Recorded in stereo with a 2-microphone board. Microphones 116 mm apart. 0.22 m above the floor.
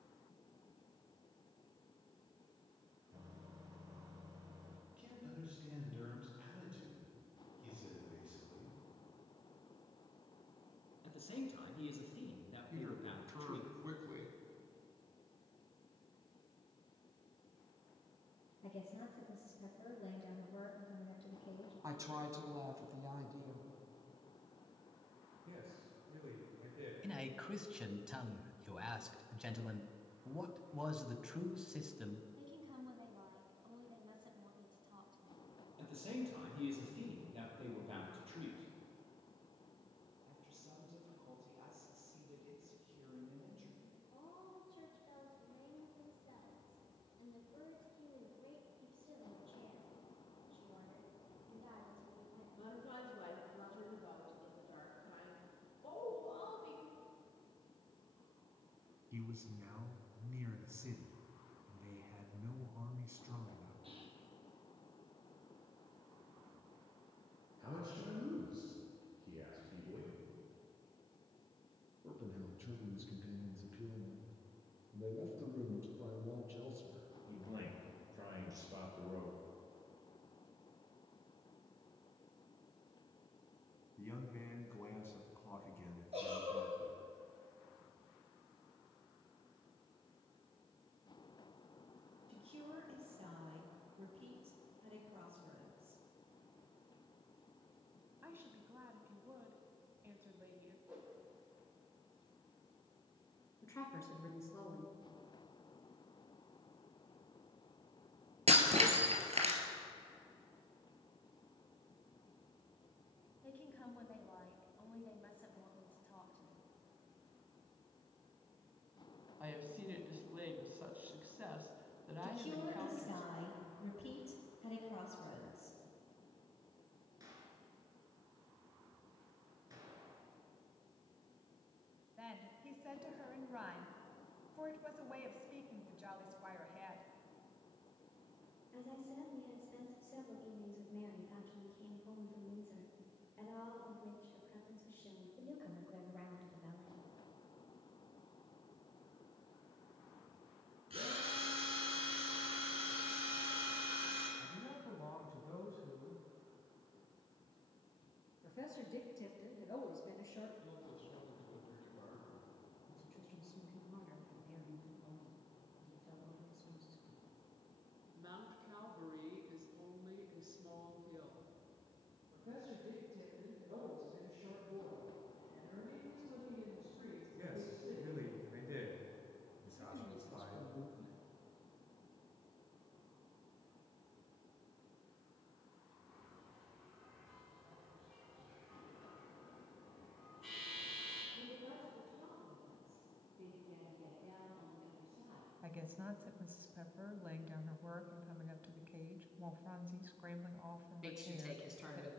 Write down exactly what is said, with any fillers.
Can't understand Nurm's attitude, he said evasively. At the same time, he is a fiend that we were bound to treat. Quickly. I guess not, said Missus Pepper, laying down her work and coming up to the cage. I tried to laugh at the idea. Yes, really, I did. In a Christian tongue, you asked, gentlemen, what was the true system? They can come when they like, only they mustn't want me to talk to them. At the same time, he is a fiend that they were bound to treat. After some difficulty, I succeeded in securing an entry. All the church bells rang for themselves, and the birds came in great fusilli chair, she ordered, and I will take it with. Butterfly's wife fluttered about in the dark, crying, "Oh, Bobby!" He was now near the city, and they had no army strong enough. How much did I lose? He asked feebly. Orphan turned his companion's appealing. They left the room to find watch elsewhere. He blinked, trying to spot the rope. The young man glanced at the clock again. To cure a sty, repeat at a crossroads. I should be glad if you would, answered Lady. The trackers had ridden slowly. They can come when they like, only they mustn't want me to talk to them. I have seen it displayed with such success that I have encountered... To cure the sky, repeat at a crossroads. Then he said to her in rhyme, for it was a way of speaking the jolly squire had. As I said, we had spent several evenings with Mary after we came home from Windsor, at all of which her preference was shown. The newcomer glared around at the valet. I do not belong to those who... Professor Dick Tipton had always been a sharp... Not the struggle to a dirty bargain. Sir Tristram smoking harder had there been only, and he fell over his host's foot. Mount Calvary is only a small hill. Professor Dick Tipton had always been a sharp boy, and remained living in the streets of yes, the city. Yes, really, I did. Besides, five. Movement. I guess not, said Missus Pepper, laying down her work and coming up to the cage, while Phronsie, scrambling off from her chair... Bates should take his turn with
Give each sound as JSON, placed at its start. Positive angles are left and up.
{"t": 3.1, "sound": "a microwave", "side_deg": -30, "distance_m": 3.5}
{"t": 4.9, "sound": "a man speaking", "side_deg": -10, "distance_m": 6.0}
{"t": 11.0, "sound": "a man speaking", "side_deg": 65, "distance_m": 2.5}
{"t": 12.7, "sound": "a man speaking", "side_deg": -30, "distance_m": 2.0}
{"t": 18.6, "sound": "a woman speaking", "side_deg": 70, "distance_m": 3.5}
{"t": 21.8, "sound": "a woman speaking", "side_deg": -30, "distance_m": 1.7}
{"t": 25.4, "sound": "a man speaking", "side_deg": -60, "distance_m": 5.0}
{"t": 27.0, "sound": "a man speaking", "side_deg": -5, "distance_m": 1.0}
{"t": 32.4, "sound": "a woman speaking", "side_deg": -45, "distance_m": 1.9}
{"t": 35.8, "sound": "a man speaking", "side_deg": -65, "distance_m": 5.0}
{"t": 40.3, "sound": "a woman speaking", "side_deg": -70, "distance_m": 7.0}
{"t": 43.8, "sound": "a woman speaking", "side_deg": 50, "distance_m": 4.0}
{"t": 48.8, "sound": "a woman speaking", "side_deg": -55, "distance_m": 5.0}
{"t": 52.6, "sound": "a woman speaking", "side_deg": 65, "distance_m": 4.0}
{"t": 59.1, "sound": "a man speaking", "side_deg": -25, "distance_m": 1.6}
{"t": 63.8, "sound": "whispering", "side_deg": -60, "distance_m": 3.0}
{"t": 67.6, "sound": "a man speaking", "side_deg": -40, "distance_m": 3.5}
{"t": 72.0, "sound": "a man speaking", "side_deg": -25, "distance_m": 5.0}
{"t": 77.3, "sound": "a man speaking", "side_deg": -35, "distance_m": 4.5}
{"t": 84.0, "sound": "a man speaking", "side_deg": 20, "distance_m": 1.9}
{"t": 86.1, "sound": "a giggle", "side_deg": -70, "distance_m": 4.0}
{"t": 92.3, "sound": "a woman speaking", "side_deg": -60, "distance_m": 4.5}
{"t": 98.2, "sound": "a woman speaking", "side_deg": -20, "distance_m": 1.1}
{"t": 100.9, "sound": "a whoosh", "side_deg": -15, "distance_m": 5.0}
{"t": 103.6, "sound": "a woman speaking", "side_deg": 25, "distance_m": 3.0}
{"t": 108.5, "sound": "breaking glass", "side_deg": -75, "distance_m": 1.9}
{"t": 113.4, "sound": "a woman speaking", "side_deg": 15, "distance_m": 1.5}
{"t": 119.4, "sound": "a woman speaking", "side_deg": -15, "distance_m": 1.5}
{"t": 122.2, "sound": "a woman speaking", "side_deg": 65, "distance_m": 5.5}
{"t": 127.2, "sound": "a gunshot", "side_deg": -35, "distance_m": 2.5}
{"t": 132.2, "sound": "a woman speaking", "side_deg": -10, "distance_m": 1.2}
{"t": 138.7, "sound": "a woman speaking", "side_deg": 20, "distance_m": 5.0}
{"t": 145.4, "sound": "a woman speaking", "side_deg": 0, "distance_m": 5.0}
{"t": 150.9, "sound": "a drill", "side_deg": -60, "distance_m": 3.0}
{"t": 154.4, "sound": "a man speaking", "side_deg": 25, "distance_m": 1.7}
{"t": 158.4, "sound": "a woman speaking", "side_deg": 30, "distance_m": 3.5}
{"t": 160.6, "sound": "a man speaking", "side_deg": 55, "distance_m": 4.5}
{"t": 162.9, "sound": "a woman speaking", "side_deg": 0, "distance_m": 3.5}
{"t": 168.2, "sound": "a woman speaking", "side_deg": -40, "distance_m": 2.5}
{"t": 172.3, "sound": "a woman speaking", "side_deg": -80, "distance_m": 7.0}
{"t": 177.4, "sound": "a man speaking", "side_deg": -25, "distance_m": 3.5}
{"t": 179.7, "sound": "a man speaking", "side_deg": 65, "distance_m": 4.0}
{"t": 186.1, "sound": "a bell", "side_deg": 0, "distance_m": 7.0}
{"t": 191.3, "sound": "a woman speaking", "side_deg": -75, "distance_m": 3.0}
{"t": 195.6, "sound": "a woman speaking", "side_deg": -20, "distance_m": 1.0}
{"t": 201.0, "sound": "a man speaking", "side_deg": -5, "distance_m": 2.0}